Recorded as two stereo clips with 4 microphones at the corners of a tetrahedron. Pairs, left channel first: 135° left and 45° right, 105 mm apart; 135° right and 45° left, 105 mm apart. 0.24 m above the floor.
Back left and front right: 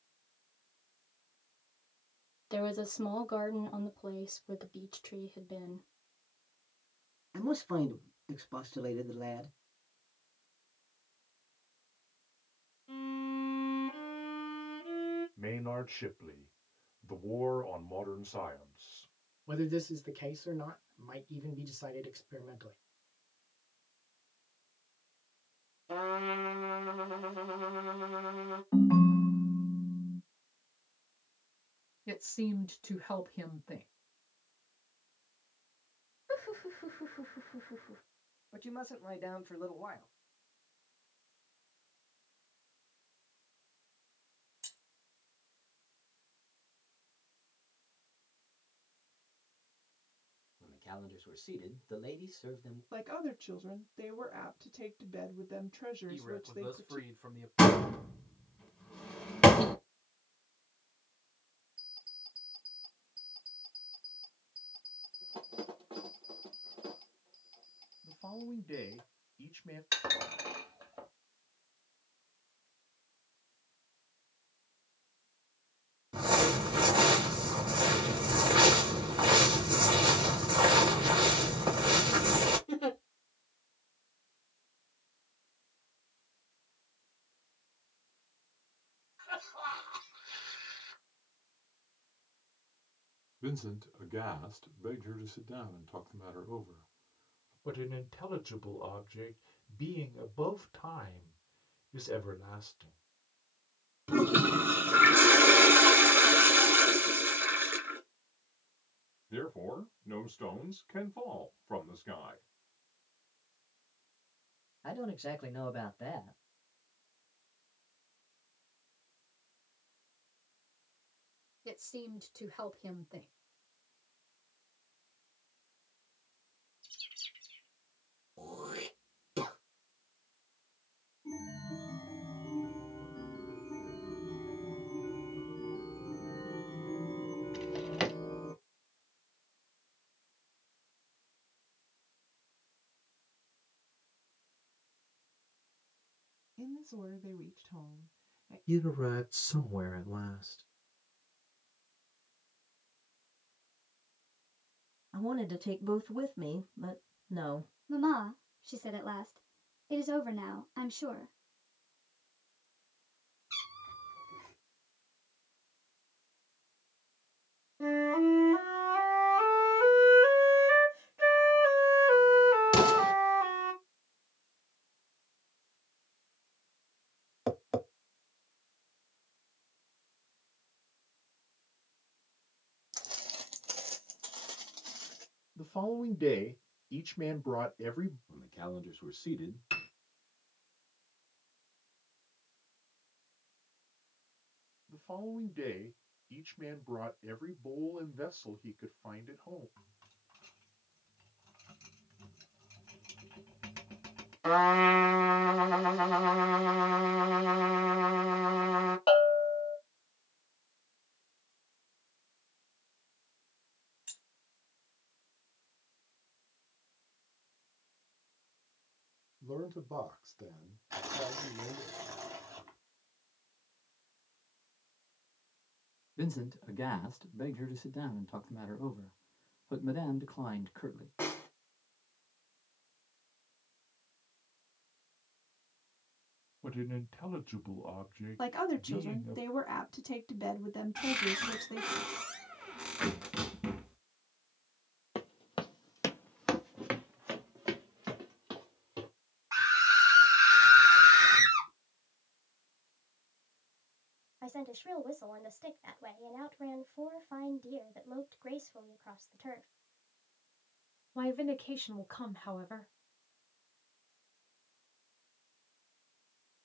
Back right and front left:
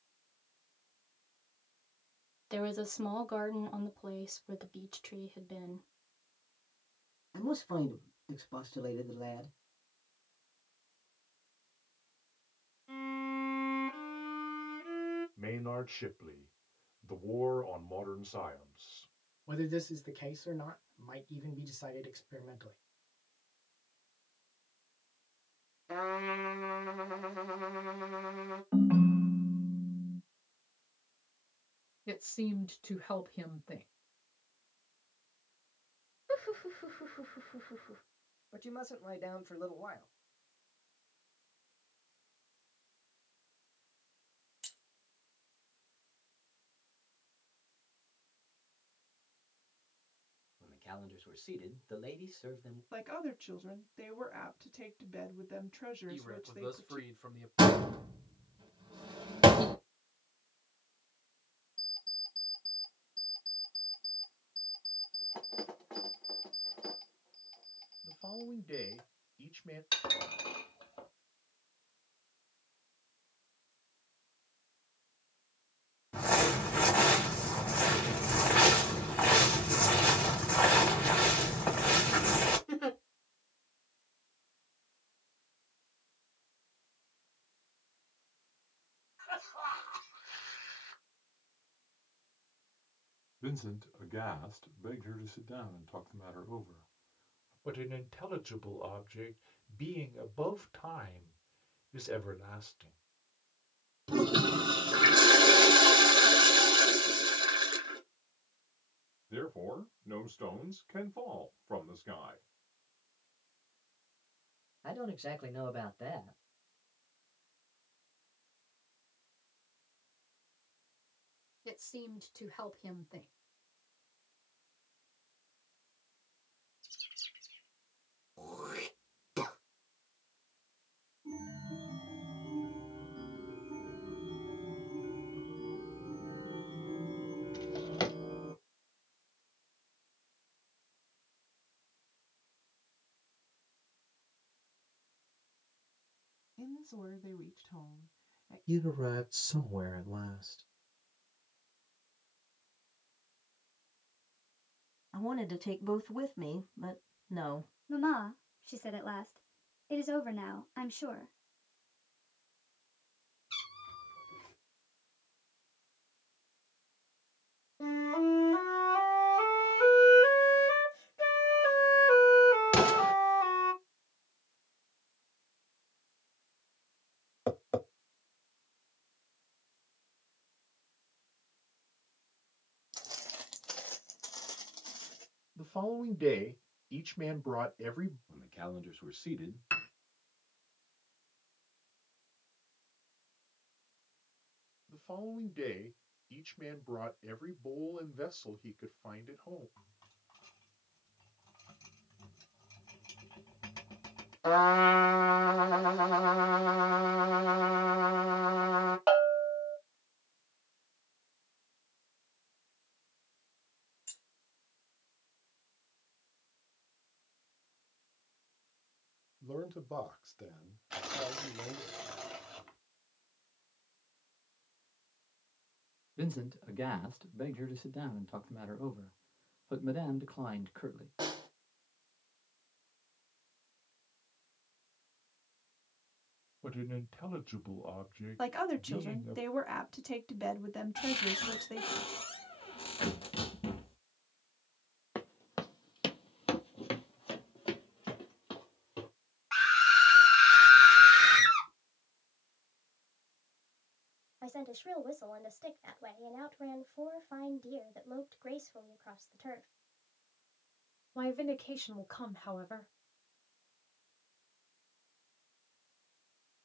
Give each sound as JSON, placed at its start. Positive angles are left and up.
{"t": 2.5, "sound": "a woman speaking", "azimuth_deg": 140, "distance_m": 1.6}
{"t": 7.3, "sound": "a man speaking", "azimuth_deg": -110, "distance_m": 2.0}
{"t": 12.9, "sound": "a violin", "azimuth_deg": 130, "distance_m": 1.1}
{"t": 15.4, "sound": "a man speaking", "azimuth_deg": 165, "distance_m": 1.6}
{"t": 19.5, "sound": "a man speaking", "azimuth_deg": -90, "distance_m": 2.5}
{"t": 25.9, "sound": "a trumpet", "azimuth_deg": -35, "distance_m": 1.1}
{"t": 28.7, "sound": "a ringtone", "azimuth_deg": 100, "distance_m": 0.8}
{"t": 32.1, "sound": "a woman speaking", "azimuth_deg": -175, "distance_m": 1.0}
{"t": 36.3, "sound": "laughter", "azimuth_deg": 165, "distance_m": 1.2}
{"t": 38.5, "sound": "a man speaking", "azimuth_deg": -170, "distance_m": 1.0}
{"t": 44.6, "sound": "keys jangling", "azimuth_deg": -45, "distance_m": 1.0}
{"t": 50.6, "sound": "a man speaking", "azimuth_deg": 150, "distance_m": 1.4}
{"t": 52.9, "sound": "a woman speaking", "azimuth_deg": -40, "distance_m": 2.0}
{"t": 56.1, "sound": "a man speaking", "azimuth_deg": -30, "distance_m": 1.2}
{"t": 57.6, "sound": "a door slam", "azimuth_deg": 55, "distance_m": 1.0}
{"t": 61.8, "sound": "an alarm clock", "azimuth_deg": -50, "distance_m": 1.2}
{"t": 68.0, "sound": "a man speaking", "azimuth_deg": 170, "distance_m": 1.0}
{"t": 69.9, "sound": "dishes clattering", "azimuth_deg": -105, "distance_m": 1.6}
{"t": 76.1, "sound": "crumpling", "azimuth_deg": -65, "distance_m": 1.7}
{"t": 82.7, "sound": "a giggle", "azimuth_deg": 140, "distance_m": 1.3}
{"t": 89.2, "sound": "a cough", "azimuth_deg": -85, "distance_m": 1.9}
{"t": 93.4, "sound": "a man speaking", "azimuth_deg": -90, "distance_m": 2.0}
{"t": 97.7, "sound": "a man speaking", "azimuth_deg": 140, "distance_m": 1.8}
{"t": 104.1, "sound": "a toilet flushing", "azimuth_deg": 20, "distance_m": 0.9}
{"t": 109.3, "sound": "a man speaking", "azimuth_deg": 80, "distance_m": 1.2}
{"t": 114.8, "sound": "a man speaking", "azimuth_deg": 100, "distance_m": 1.3}
{"t": 121.7, "sound": "a woman speaking", "azimuth_deg": -90, "distance_m": 1.8}
{"t": 126.8, "sound": "a bird", "azimuth_deg": -15, "distance_m": 0.9}
{"t": 128.4, "sound": "throat clearing", "azimuth_deg": -45, "distance_m": 1.2}
{"t": 131.2, "sound": "a chime", "azimuth_deg": 80, "distance_m": 0.7}
{"t": 137.5, "sound": "a drawer", "azimuth_deg": -125, "distance_m": 0.7}
{"t": 146.6, "sound": "a woman speaking", "azimuth_deg": -100, "distance_m": 2.5}
{"t": 148.7, "sound": "a man speaking", "azimuth_deg": 70, "distance_m": 1.8}
{"t": 155.1, "sound": "a woman speaking", "azimuth_deg": -50, "distance_m": 2.0}
{"t": 157.9, "sound": "a woman speaking", "azimuth_deg": -70, "distance_m": 1.4}
{"t": 163.5, "sound": "a cat meowing", "azimuth_deg": -105, "distance_m": 1.7}
{"t": 167.8, "sound": "a flute", "azimuth_deg": -95, "distance_m": 1.3}
{"t": 172.7, "sound": "an explosion", "azimuth_deg": 155, "distance_m": 1.3}
{"t": 177.5, "sound": "tapping", "azimuth_deg": -130, "distance_m": 1.1}
{"t": 182.9, "sound": "footsteps", "azimuth_deg": 5, "distance_m": 0.6}
{"t": 185.6, "sound": "a man speaking", "azimuth_deg": 140, "distance_m": 1.3}
{"t": 188.3, "sound": "a man speaking", "azimuth_deg": 120, "distance_m": 1.3}
{"t": 189.7, "sound": "a piano", "azimuth_deg": 155, "distance_m": 0.5}
{"t": 194.9, "sound": "a man speaking", "azimuth_deg": -65, "distance_m": 1.0}
{"t": 199.8, "sound": "a rattle", "azimuth_deg": -95, "distance_m": 2.0}
{"t": 204.4, "sound": "a trumpet", "azimuth_deg": -125, "distance_m": 1.6}
{"t": 209.1, "sound": "a bell", "azimuth_deg": 125, "distance_m": 1.0}
{"t": 214.1, "sound": "keys jangling", "azimuth_deg": -110, "distance_m": 1.0}
{"t": 219.4, "sound": "a man speaking", "azimuth_deg": -40, "distance_m": 1.1}
{"t": 220.9, "sound": "tearing paper", "azimuth_deg": -35, "distance_m": 0.9}
{"t": 226.2, "sound": "a man speaking", "azimuth_deg": 105, "distance_m": 1.2}
{"t": 231.2, "sound": "a snare drum", "azimuth_deg": 75, "distance_m": 0.7}
{"t": 236.6, "sound": "a man speaking", "azimuth_deg": 175, "distance_m": 1.0}
{"t": 238.4, "sound": "a woman speaking", "azimuth_deg": 135, "distance_m": 1.4}
{"t": 240.9, "sound": "a cupboard door", "azimuth_deg": -125, "distance_m": 0.6}
{"t": 245.2, "sound": "footsteps", "azimuth_deg": 150, "distance_m": 0.7}
{"t": 249.5, "sound": "a scream", "azimuth_deg": -50, "distance_m": 1.3}
{"t": 254.4, "sound": "a woman speaking", "azimuth_deg": 0, "distance_m": 1.2}
{"t": 261.1, "sound": "a woman speaking", "azimuth_deg": -175, "distance_m": 1.5}